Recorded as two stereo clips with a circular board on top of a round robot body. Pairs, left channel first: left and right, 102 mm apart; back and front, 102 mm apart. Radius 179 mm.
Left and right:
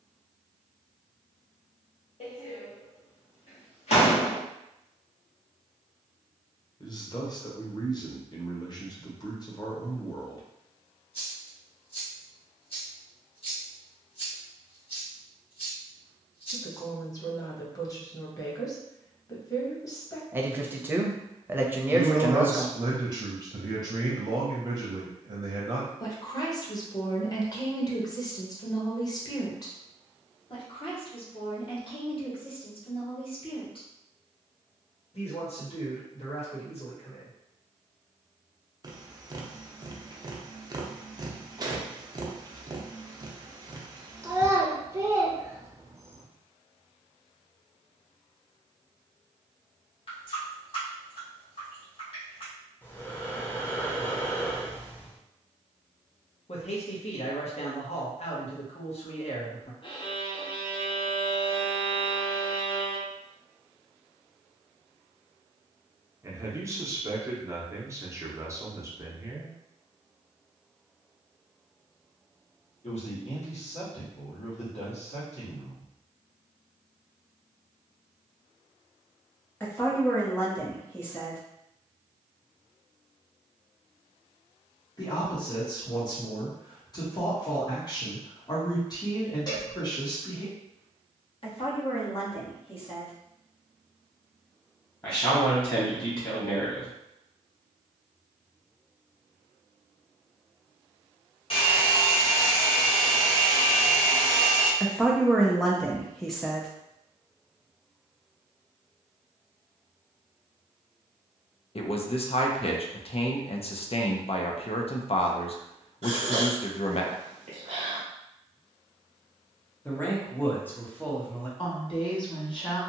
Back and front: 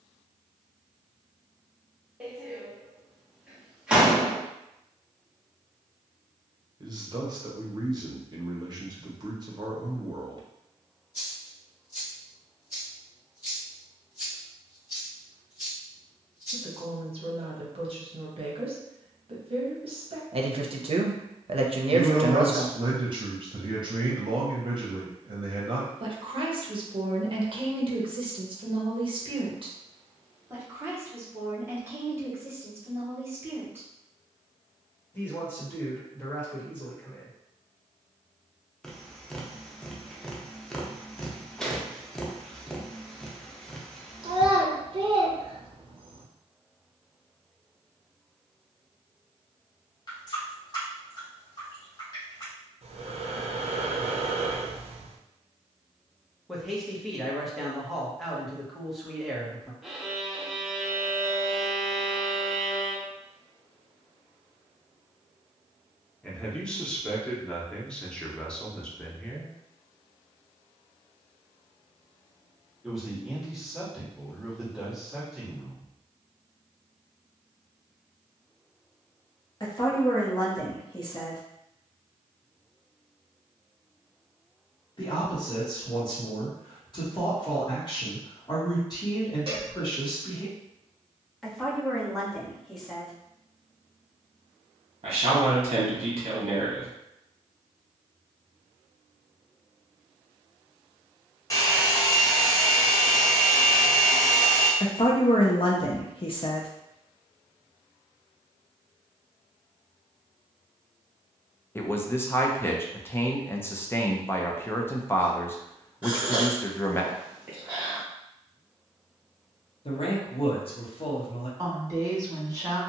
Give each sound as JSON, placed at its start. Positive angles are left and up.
{"t": 2.2, "sound": "a door slam", "azimuth_deg": 80, "distance_m": 1.1}
{"t": 6.8, "sound": "a man speaking", "azimuth_deg": 45, "distance_m": 1.0}
{"t": 11.1, "sound": "a dropped coin", "azimuth_deg": 120, "distance_m": 1.5}
{"t": 16.5, "sound": "a woman speaking", "azimuth_deg": 30, "distance_m": 1.0}
{"t": 20.3, "sound": "a man speaking", "azimuth_deg": -20, "distance_m": 0.6}
{"t": 21.9, "sound": "a man speaking", "azimuth_deg": -45, "distance_m": 0.7}
{"t": 26.0, "sound": "a woman speaking", "azimuth_deg": 35, "distance_m": 0.9}
{"t": 30.5, "sound": "a woman speaking", "azimuth_deg": 65, "distance_m": 1.3}
{"t": 35.1, "sound": "a man speaking", "azimuth_deg": 110, "distance_m": 1.4}
{"t": 38.8, "sound": "tapping", "azimuth_deg": -100, "distance_m": 0.8}
{"t": 44.2, "sound": "a child speaking", "azimuth_deg": -30, "distance_m": 0.6}
{"t": 50.1, "sound": "a running tap", "azimuth_deg": 125, "distance_m": 1.1}
{"t": 52.8, "sound": "breathing", "azimuth_deg": 20, "distance_m": 0.6}
{"t": 56.5, "sound": "a man speaking", "azimuth_deg": 90, "distance_m": 1.0}
{"t": 59.8, "sound": "a violin", "azimuth_deg": 85, "distance_m": 0.8}
{"t": 66.2, "sound": "a man speaking", "azimuth_deg": -110, "distance_m": 0.9}
{"t": 72.8, "sound": "a man speaking", "azimuth_deg": 85, "distance_m": 1.4}
{"t": 79.6, "sound": "a woman speaking", "azimuth_deg": 150, "distance_m": 1.0}
{"t": 85.0, "sound": "a man speaking", "azimuth_deg": 135, "distance_m": 1.1}
{"t": 89.5, "sound": "a cowbell", "azimuth_deg": 35, "distance_m": 0.5}
{"t": 91.4, "sound": "a woman speaking", "azimuth_deg": 90, "distance_m": 1.4}
{"t": 95.0, "sound": "a man speaking", "azimuth_deg": 35, "distance_m": 1.2}
{"t": 101.5, "sound": "a hair dryer", "azimuth_deg": 120, "distance_m": 1.2}
{"t": 104.8, "sound": "a woman speaking", "azimuth_deg": 175, "distance_m": 0.5}
{"t": 111.8, "sound": "a man speaking", "azimuth_deg": 110, "distance_m": 0.6}
{"t": 116.0, "sound": "a gasp", "azimuth_deg": -75, "distance_m": 0.6}
{"t": 119.8, "sound": "a man speaking", "azimuth_deg": 160, "distance_m": 0.9}
{"t": 121.6, "sound": "a woman speaking", "azimuth_deg": 55, "distance_m": 1.4}